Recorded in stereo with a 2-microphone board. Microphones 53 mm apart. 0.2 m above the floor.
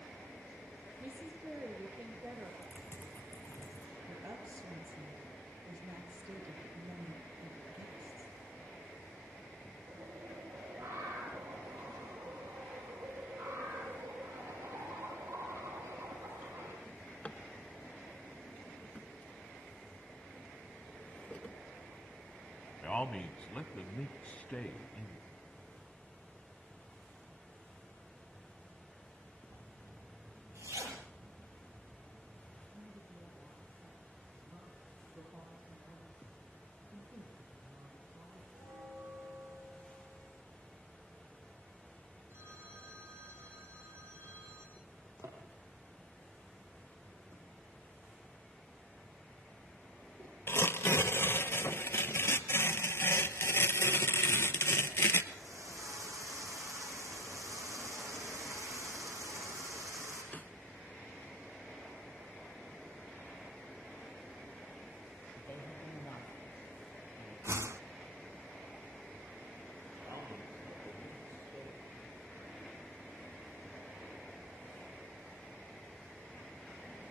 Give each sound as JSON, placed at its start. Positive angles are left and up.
{"t": 1.0, "sound": "a woman speaking", "side_deg": -30, "distance_m": 4.0}
{"t": 2.6, "sound": "typing on a keyboard", "side_deg": 30, "distance_m": 5.0}
{"t": 4.1, "sound": "a woman speaking", "side_deg": -70, "distance_m": 4.5}
{"t": 9.9, "sound": "a bird", "side_deg": -70, "distance_m": 7.5}
{"t": 16.9, "sound": "a drawer", "side_deg": 25, "distance_m": 1.1}
{"t": 22.8, "sound": "a man speaking", "side_deg": 25, "distance_m": 1.2}
{"t": 29.5, "sound": "a zipper", "side_deg": -65, "distance_m": 5.0}
{"t": 32.7, "sound": "a man speaking", "side_deg": -45, "distance_m": 7.5}
{"t": 38.5, "sound": "a bell", "side_deg": -70, "distance_m": 4.5}
{"t": 42.3, "sound": "a phone ringing", "side_deg": -50, "distance_m": 6.0}
{"t": 44.8, "sound": "a drawer", "side_deg": -75, "distance_m": 5.0}
{"t": 50.5, "sound": "tearing paper", "side_deg": 50, "distance_m": 0.9}
{"t": 55.3, "sound": "a drill", "side_deg": -80, "distance_m": 5.5}
{"t": 60.3, "sound": "a snare drum", "side_deg": 35, "distance_m": 0.7}
{"t": 65.4, "sound": "a man speaking", "side_deg": 30, "distance_m": 6.0}
{"t": 67.5, "sound": "a whoosh", "side_deg": -55, "distance_m": 0.5}
{"t": 70.0, "sound": "a man speaking", "side_deg": -50, "distance_m": 8.0}